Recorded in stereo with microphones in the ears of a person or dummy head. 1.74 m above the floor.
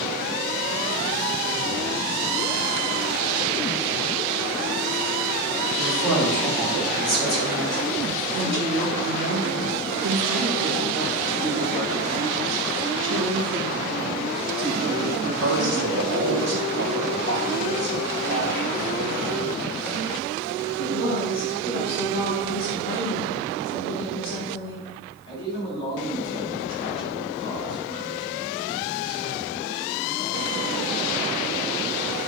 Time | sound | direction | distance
5.7 | a woman speaking | centre (ahead or behind) | 3 m
8.3 | a woman speaking | 75° right (ahead or behind) | 2.5 m
15.2 | a man speaking | 75° right (ahead or behind) | 2 m
20.8 | a woman speaking | 25° left (ahead or behind) | 3 m
25.2 | a man speaking | 30° left (ahead or behind) | 3.5 m